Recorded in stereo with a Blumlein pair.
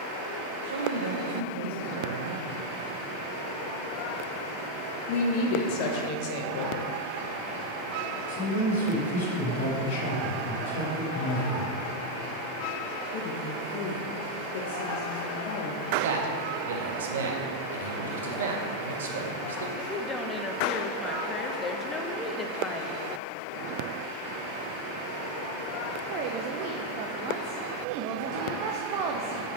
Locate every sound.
0.6 s a man speaking: 65° right, 1.0 m
5.1 s a woman speaking: 45° left, 0.9 m
8.3 s a man speaking: 55° left, 2.5 m
13.1 s a woman speaking: 45° left, 0.8 m
16.0 s a man speaking: 65° right, 1.1 m
19.8 s a woman speaking: 20° left, 0.7 m
26.1 s a woman speaking: 40° right, 0.6 m